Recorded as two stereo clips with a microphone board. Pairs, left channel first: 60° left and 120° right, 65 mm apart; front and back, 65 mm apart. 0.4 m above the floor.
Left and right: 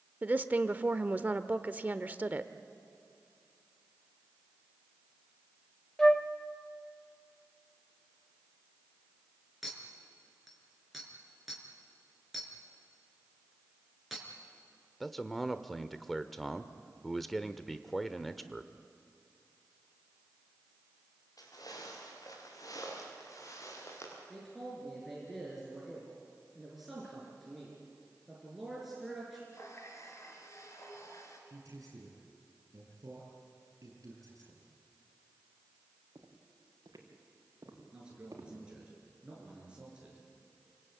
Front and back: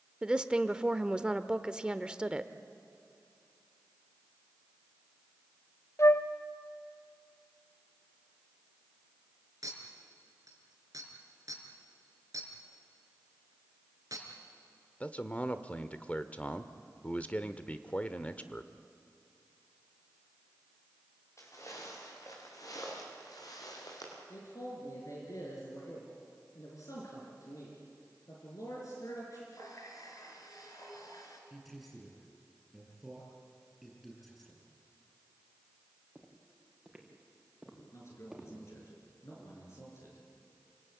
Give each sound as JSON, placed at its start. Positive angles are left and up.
{"t": 0.2, "sound": "a woman speaking", "azimuth_deg": -125, "distance_m": 0.8}
{"t": 6.0, "sound": "a flute", "azimuth_deg": -20, "distance_m": 0.9}
{"t": 9.6, "sound": "a clink", "azimuth_deg": 150, "distance_m": 4.0}
{"t": 15.0, "sound": "a man speaking", "azimuth_deg": -20, "distance_m": 0.9}
{"t": 21.4, "sound": "footsteps", "azimuth_deg": 40, "distance_m": 7.0}
{"t": 24.3, "sound": "a man speaking", "azimuth_deg": -35, "distance_m": 4.5}
{"t": 29.5, "sound": "a running tap", "azimuth_deg": 20, "distance_m": 3.5}
{"t": 31.5, "sound": "a man speaking", "azimuth_deg": -90, "distance_m": 8.0}
{"t": 36.1, "sound": "footsteps", "azimuth_deg": -90, "distance_m": 4.5}
{"t": 37.9, "sound": "a man speaking", "azimuth_deg": -45, "distance_m": 7.5}